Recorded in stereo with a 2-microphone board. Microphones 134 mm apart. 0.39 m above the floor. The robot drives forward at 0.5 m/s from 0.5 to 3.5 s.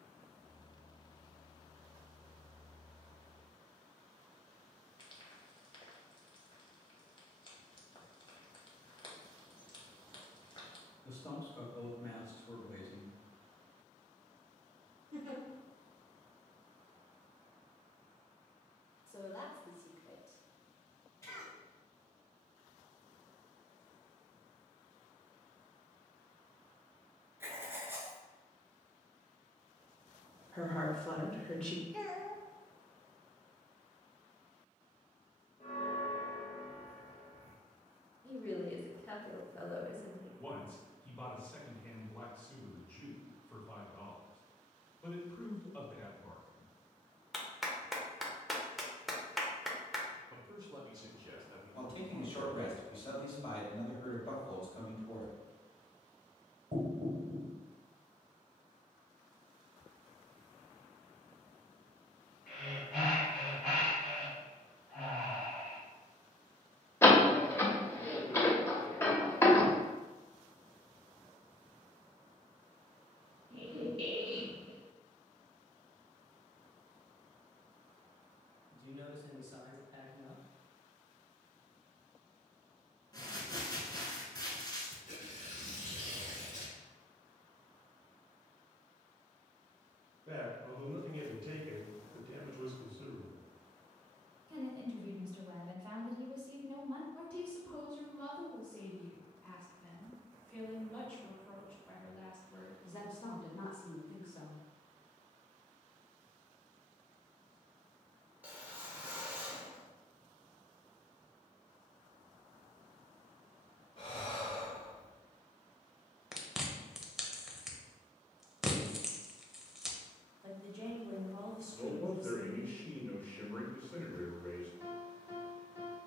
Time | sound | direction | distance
5.0 | frying | 35° left (ahead or behind) | 0.8 m
11.0 | a man speaking | 20° left (ahead or behind) | 1.2 m
15.1 | a giggle | 50° right (ahead or behind) | 1.9 m
19.1 | a woman speaking | 20° left (ahead or behind) | 0.9 m
21.2 | a cough | 20° left (ahead or behind) | 1.8 m
27.4 | writing | 15° right (ahead or behind) | 0.8 m
30.5 | a woman speaking | 5° left (ahead or behind) | 1.0 m
31.9 | a child speaking | 5° left (ahead or behind) | 0.7 m
35.6 | a bell | 45° left (ahead or behind) | 1.0 m
38.2 | a woman speaking | 15° left (ahead or behind) | 0.9 m
40.4 | a man speaking | 15° left (ahead or behind) | 1.4 m
47.3 | a clap | centre (ahead or behind) | 0.6 m
50.3 | a man speaking | 25° right (ahead or behind) | 1.0 m
51.7 | a man speaking | 40° left (ahead or behind) | 1.9 m
56.7 | knocking | 55° right (ahead or behind) | 1.6 m
62.5 | breathing | 5° right (ahead or behind) | 1.9 m
67.0 | a door slam | 20° left (ahead or behind) | 0.7 m
73.5 | a squeak | 40° right (ahead or behind) | 1.3 m
78.7 | a man speaking | 30° right (ahead or behind) | 1.6 m
83.1 | crumpling | 30° left (ahead or behind) | 0.8 m
85.1 | tearing paper | 65° left (ahead or behind) | 1.4 m
90.3 | a man speaking | 40° right (ahead or behind) | 1.7 m
94.5 | a woman speaking | 30° right (ahead or behind) | 1.1 m
97.1 | a woman speaking | 10° left (ahead or behind) | 1.8 m
102.8 | a woman speaking | 35° left (ahead or behind) | 1.0 m
108.4 | a whoosh | 15° right (ahead or behind) | 0.6 m
114.0 | breathing | 40° left (ahead or behind) | 0.8 m
116.3 | chewing | 5° right (ahead or behind) | 0.6 m
120.4 | a woman speaking | 30° right (ahead or behind) | 1.7 m
121.7 | a man speaking | 10° left (ahead or behind) | 1.3 m
124.8 | a piano | 20° right (ahead or behind) | 1.5 m